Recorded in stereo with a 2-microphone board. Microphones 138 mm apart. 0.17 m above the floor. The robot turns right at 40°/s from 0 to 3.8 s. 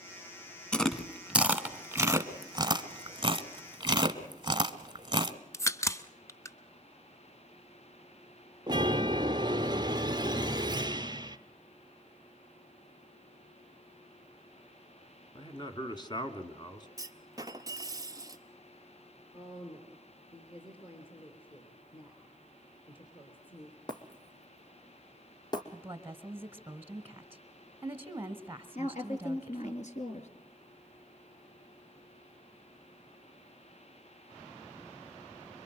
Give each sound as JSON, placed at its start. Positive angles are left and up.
{"t": 0.7, "sound": "chewing", "side_deg": 5, "distance_m": 1.1}
{"t": 5.5, "sound": "a crack", "side_deg": 20, "distance_m": 0.8}
{"t": 8.7, "sound": "a chime", "side_deg": -30, "distance_m": 1.1}
{"t": 15.3, "sound": "a man speaking", "side_deg": 30, "distance_m": 1.9}
{"t": 17.0, "sound": "a clunk", "side_deg": -25, "distance_m": 1.0}
{"t": 19.3, "sound": "a woman speaking", "side_deg": 40, "distance_m": 3.5}
{"t": 23.9, "sound": "breaking glass", "side_deg": 30, "distance_m": 2.0}
{"t": 25.7, "sound": "a woman speaking", "side_deg": -15, "distance_m": 1.2}
{"t": 28.8, "sound": "a woman speaking", "side_deg": 60, "distance_m": 2.5}